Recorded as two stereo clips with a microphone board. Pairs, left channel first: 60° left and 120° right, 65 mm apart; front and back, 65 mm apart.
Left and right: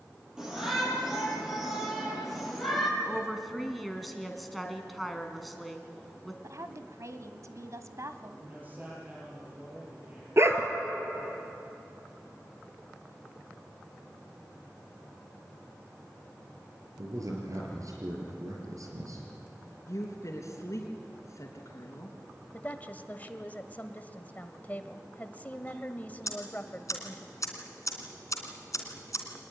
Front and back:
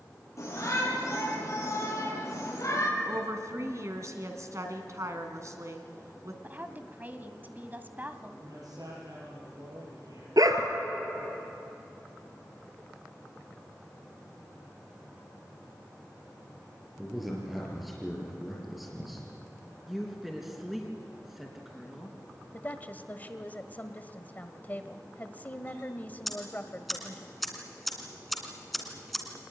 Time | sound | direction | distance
0.4 | a shout | 40° right | 9 m
3.0 | a woman speaking | 150° left | 2.5 m
6.4 | a woman speaking | 125° right | 1.6 m
8.4 | a man speaking | straight behind | 8.5 m
10.4 | a dog barking | 165° right | 2 m
17.0 | a man speaking | 90° right | 5.5 m
19.9 | a woman speaking | 90° left | 3.5 m
22.5 | a woman speaking | 30° left | 1.1 m
26.3 | ticking | 90° left | 3 m